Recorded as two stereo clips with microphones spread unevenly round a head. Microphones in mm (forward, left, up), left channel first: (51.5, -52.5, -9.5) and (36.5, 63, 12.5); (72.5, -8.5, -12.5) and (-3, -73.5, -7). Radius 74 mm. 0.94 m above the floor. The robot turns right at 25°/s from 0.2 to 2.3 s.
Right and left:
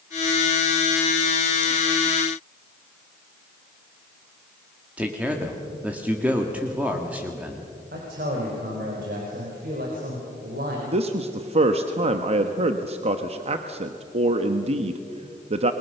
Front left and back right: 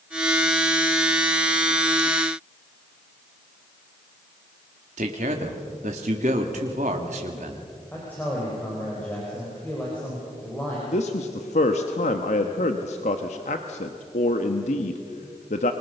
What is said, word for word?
Take care, though, lest you go too far, Monsieur Ben. I'm telling you, Comrade Jackson, I feel like some lion. This was the first time I had heard the Scottish accent, or indeed the Dutch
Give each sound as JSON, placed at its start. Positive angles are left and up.
{"t": 5.0, "sound": "a man speaking", "azimuth_deg": 180, "distance_m": 1.9}
{"t": 7.9, "sound": "a man speaking", "azimuth_deg": 120, "distance_m": 4.5}
{"t": 10.9, "sound": "a man speaking", "azimuth_deg": 60, "distance_m": 1.2}